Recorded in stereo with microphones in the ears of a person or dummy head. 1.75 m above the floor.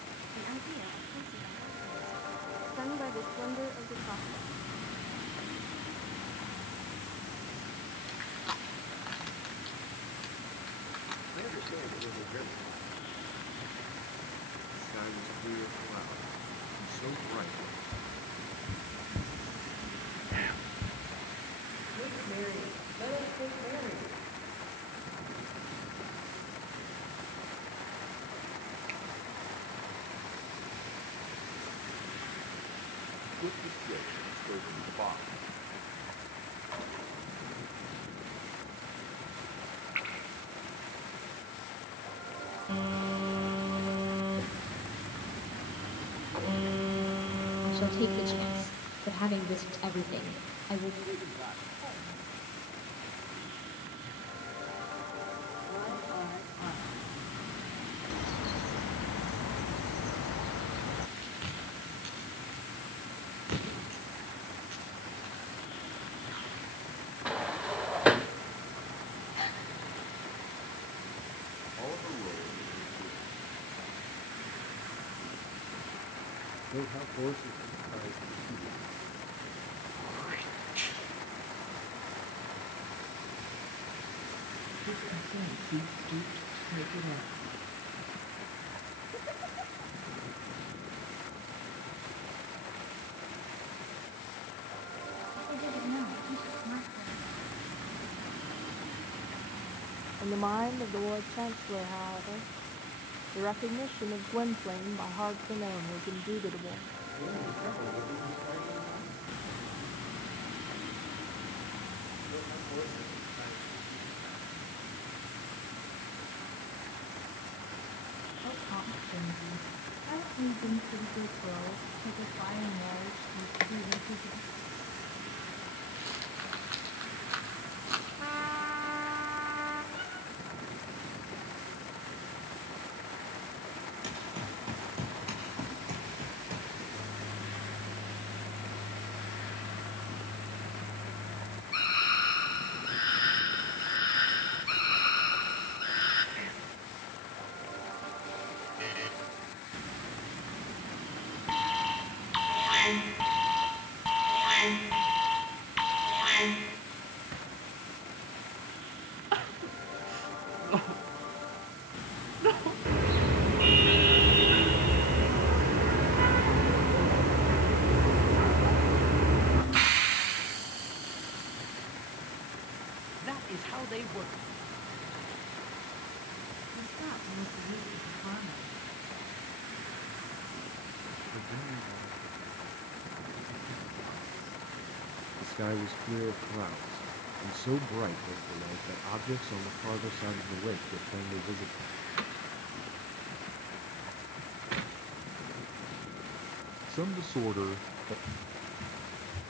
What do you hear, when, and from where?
0.3 s a woman speaking: 45° right (ahead or behind), 1.2 m; by 2.6 s 50° right (ahead or behind), 2.5 m
2.8 s a woman speaking: 5° right (ahead or behind), 0.7 m
8.1 s crushing: 5° left (ahead or behind), 2.5 m
11.3 s a man speaking: 55° left (ahead or behind), 3.5 m
14.8 s a man speaking: 80° left, 2 m
17.9 s tapping: 35° right (ahead or behind), 3 m
20.3 s whispering: 45° right (ahead or behind), 1.2 m
21.9 s a woman speaking: 15° right (ahead or behind), 7.5 m
28.9 s a finger snap: 35° right (ahead or behind), 0.7 m
33.2 s a man speaking: 40° right (ahead or behind), 1.7 m
36.7 s a crack: 15° right (ahead or behind), 9.5 m
42.7 s a phone buzzing: 20° right (ahead or behind), 3 m
47.6 s a woman speaking: 20° left (ahead or behind), 3 m
51.0 s a man speaking: 20° right (ahead or behind), 1.7 m
55.7 s a woman speaking: 65° left (ahead or behind), 4 m
58.1 s a bird: 80° left, 0.7 m
61.2 s chewing: 75° right (ahead or behind), 7 m
67.2 s a sliding door: 5° right (ahead or behind), 0.5 m
69.3 s a gasp: 30° left (ahead or behind), 1.8 m
71.8 s a man speaking: 10° left (ahead or behind), 3.5 m
76.7 s a man speaking: 30° left (ahead or behind), 1.5 m
80.0 s throat clearing: 5° right (ahead or behind), 5 m
84.9 s a woman speaking: 60° right (ahead or behind), 1.5 m
89.1 s a giggle: 20° left (ahead or behind), 1.8 m
95.4 s a woman speaking: 55° right (ahead or behind), 2.5 m
100.2 s a woman speaking: 10° right (ahead or behind), 0.6 m
107.2 s a man speaking: 45° right (ahead or behind), 7 m
112.3 s a man speaking: 60° left (ahead or behind), 3 m
118.4 s a woman speaking: 45° left (ahead or behind), 1.5 m
123.4 s crushing: 25° left (ahead or behind), 1.2 m
126.0 s a rattle: 15° right (ahead or behind), 1.4 m
128.2 s a trumpet: 20° right (ahead or behind), 2 m
129.9 s a violin: 25° right (ahead or behind), 9 m
134.0 s running footsteps: 20° right (ahead or behind), 6.5 m; by 136.8 s 50° right (ahead or behind), 4.5 m
136.9 s a microwave: 25° right (ahead or behind), 2.5 m
141.7 s a scream: 25° left (ahead or behind), 2.5 m
146.3 s whispering: 50° right (ahead or behind), 1.6 m
148.8 s a buzzer: 10° right (ahead or behind), 1.6 m
151.5 s an alarm: centre (ahead or behind), 1.0 m
157.3 s a gunshot: 75° right (ahead or behind), 2.5 m
159.3 s crying: 75° right (ahead or behind), 0.6 m
162.8 s a car horn: 55° right (ahead or behind), 3 m
169.7 s a hiss: 60° right (ahead or behind), 0.7 m
173.2 s a man speaking: 5° right (ahead or behind), 1.5 m
176.8 s a woman speaking: 75° right (ahead or behind), 2.0 m
181.3 s a man speaking: 65° right (ahead or behind), 1.3 m
185.4 s a man speaking: 30° right (ahead or behind), 0.8 m
191.8 s a door slam: 70° right (ahead or behind), 1.6 m
196.9 s a man speaking: 25° right (ahead or behind), 0.5 m
198.2 s a cupboard door: 70° right (ahead or behind), 8.5 m